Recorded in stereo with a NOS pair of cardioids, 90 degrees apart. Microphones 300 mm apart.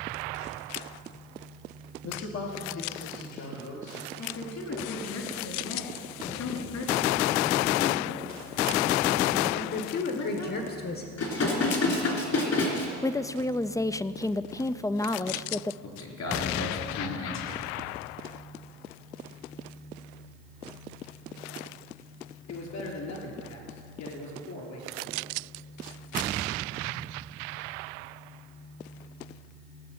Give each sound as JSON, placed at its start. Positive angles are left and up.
{"t": 2.0, "sound": "a man speaking", "azimuth_deg": 60, "distance_m": 1.2}
{"t": 4.2, "sound": "a woman speaking", "azimuth_deg": 65, "distance_m": 4.0}
{"t": 9.5, "sound": "a woman speaking", "azimuth_deg": 60, "distance_m": 1.9}
{"t": 11.2, "sound": "dishes clattering", "azimuth_deg": 60, "distance_m": 3.0}
{"t": 13.0, "sound": "a woman speaking", "azimuth_deg": 10, "distance_m": 0.5}
{"t": 15.8, "sound": "a man speaking", "azimuth_deg": 65, "distance_m": 4.5}
{"t": 22.5, "sound": "a man speaking", "azimuth_deg": 65, "distance_m": 4.5}